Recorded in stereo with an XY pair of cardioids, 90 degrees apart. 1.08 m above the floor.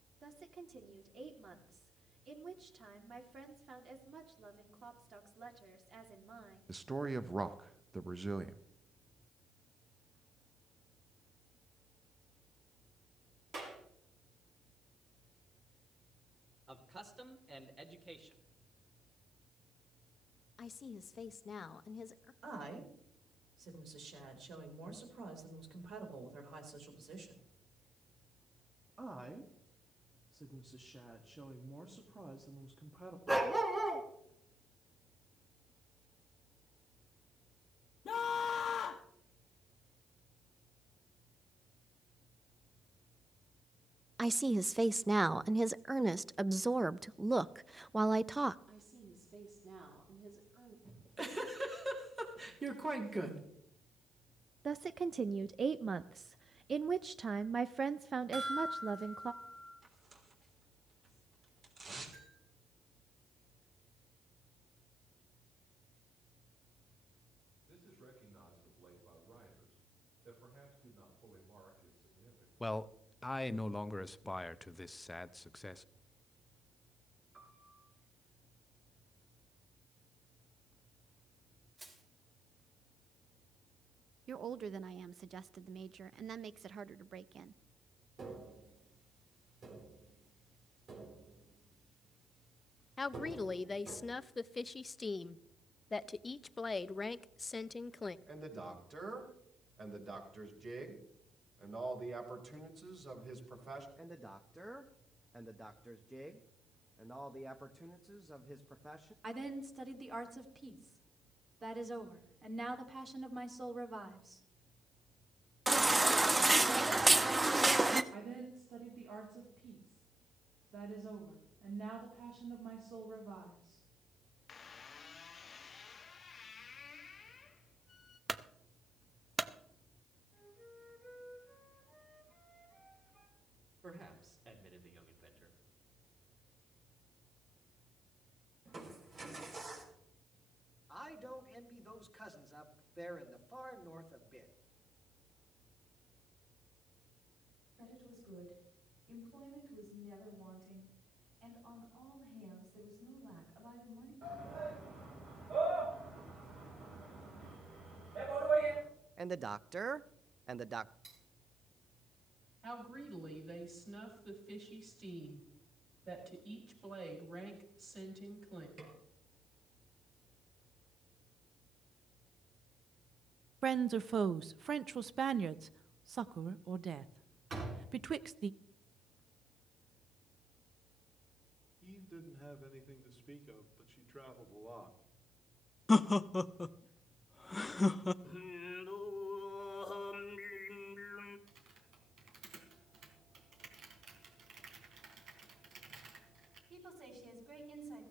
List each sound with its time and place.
0.2 s a woman speaking: 50° right, 3 m
6.7 s a man speaking: 20° right, 0.7 m
13.5 s a clap: 60° right, 8 m
16.7 s a man speaking: 30° right, 3.5 m
20.6 s a woman speaking: 50° left, 1.0 m
22.4 s a woman speaking: 65° right, 4 m
29.0 s a woman speaking: 20° right, 2.0 m
33.3 s a dog barking: 15° right, 3.5 m
38.0 s a scream: 70° left, 1.2 m
44.2 s a woman speaking: 10° right, 0.5 m
48.7 s a woman speaking: 50° right, 3 m
50.9 s a giggle: 25° right, 3 m
54.6 s a woman speaking: 40° right, 0.5 m
58.3 s a chime: 55° right, 4.5 m
59.8 s tearing paper: 45° right, 3.5 m
62.1 s a bell: 65° right, 8 m
67.7 s a man speaking: 65° right, 4.5 m
72.6 s a man speaking: 20° left, 0.7 m
77.3 s a piano: 30° right, 5 m
81.8 s crushing: 25° right, 4.5 m
84.3 s a woman speaking: 55° right, 0.6 m
88.2 s tapping: 55° right, 4 m
93.0 s a woman speaking: 35° left, 0.6 m
98.3 s a man speaking: 40° right, 4.5 m
104.0 s a man speaking: 5° right, 1.1 m
109.2 s a woman speaking: 30° right, 2.5 m
115.7 s a baby crying: 15° right, 1.0 m
118.1 s a woman speaking: 70° right, 3.5 m
124.5 s a squeak: 50° left, 1.0 m
128.3 s a clunk: 25° right, 0.8 m
130.3 s a flute: 20° right, 5.5 m
133.8 s a man speaking: 40° right, 3 m
138.7 s crushing: 40° right, 5 m
140.9 s a man speaking: 10° right, 3 m
147.8 s a woman speaking: 70° right, 8 m
154.2 s a shout: 65° right, 9 m
159.2 s a man speaking: 45° right, 0.5 m
161.0 s cutlery clinking: 55° right, 6 m
162.6 s a woman speaking: 50° right, 6.5 m
168.8 s a snare drum: 55° right, 5.5 m
173.6 s a woman speaking: 55° right, 0.7 m
177.5 s a door slam: 50° right, 7.5 m
181.8 s a man speaking: 15° right, 2.5 m
185.9 s laughter: 25° left, 0.5 m
188.2 s singing: 35° left, 1.6 m
191.5 s typing on a keyboard: 65° right, 2.5 m
196.7 s a woman speaking: 50° right, 7.5 m